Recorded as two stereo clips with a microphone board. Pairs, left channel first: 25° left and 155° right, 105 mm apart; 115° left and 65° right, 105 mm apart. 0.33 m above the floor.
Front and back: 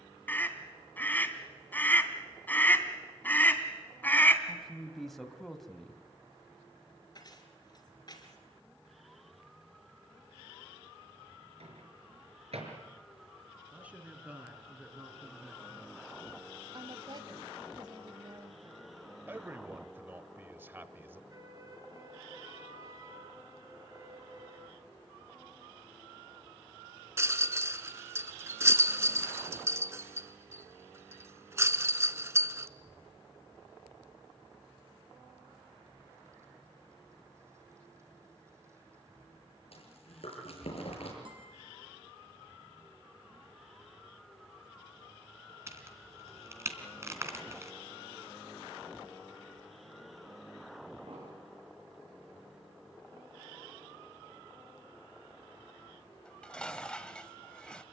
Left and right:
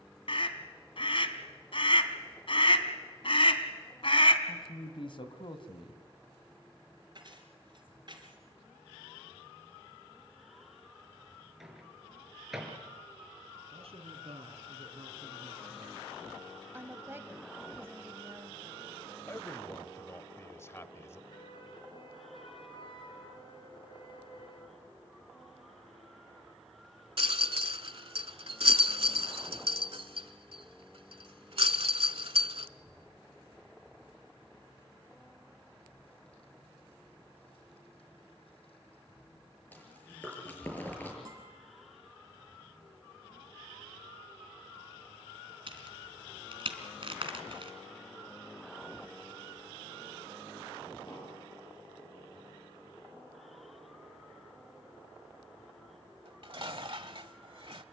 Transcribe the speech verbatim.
How can you be so cruel to me? Why should you die if it won't be easy? I'm a beggar. Doesn't he know? Everyone cannot be as happy as a...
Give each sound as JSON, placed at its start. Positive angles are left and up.
{"t": 0.3, "sound": "a scream", "azimuth_deg": 95, "distance_m": 2.5}
{"t": 4.5, "sound": "a man speaking", "azimuth_deg": 110, "distance_m": 2.0}
{"t": 7.2, "sound": "keys jangling", "azimuth_deg": -25, "distance_m": 4.0}
{"t": 11.6, "sound": "a microwave", "azimuth_deg": -155, "distance_m": 5.0}
{"t": 13.7, "sound": "a man speaking", "azimuth_deg": -80, "distance_m": 3.5}
{"t": 16.7, "sound": "a woman speaking", "azimuth_deg": -130, "distance_m": 1.9}
{"t": 19.3, "sound": "a man speaking", "azimuth_deg": 150, "distance_m": 1.0}
{"t": 21.3, "sound": "a flute", "azimuth_deg": 150, "distance_m": 5.0}
{"t": 27.2, "sound": "a rattle", "azimuth_deg": -95, "distance_m": 0.8}
{"t": 32.8, "sound": "a child speaking", "azimuth_deg": 140, "distance_m": 7.0}
{"t": 39.7, "sound": "chewing", "azimuth_deg": 40, "distance_m": 7.5}
{"t": 41.2, "sound": "a guitar", "azimuth_deg": -120, "distance_m": 5.0}
{"t": 45.7, "sound": "a crack", "azimuth_deg": -95, "distance_m": 2.5}
{"t": 51.1, "sound": "an explosion", "azimuth_deg": 165, "distance_m": 9.0}
{"t": 56.2, "sound": "dishes clattering", "azimuth_deg": -55, "distance_m": 0.9}